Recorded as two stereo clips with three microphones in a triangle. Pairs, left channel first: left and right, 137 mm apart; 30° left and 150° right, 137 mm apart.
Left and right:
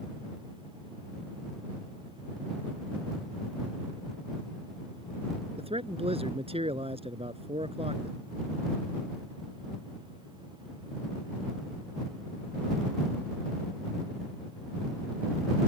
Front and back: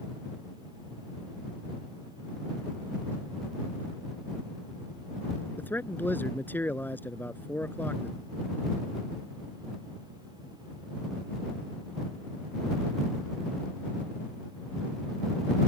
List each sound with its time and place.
5.6 s a man speaking: 45° right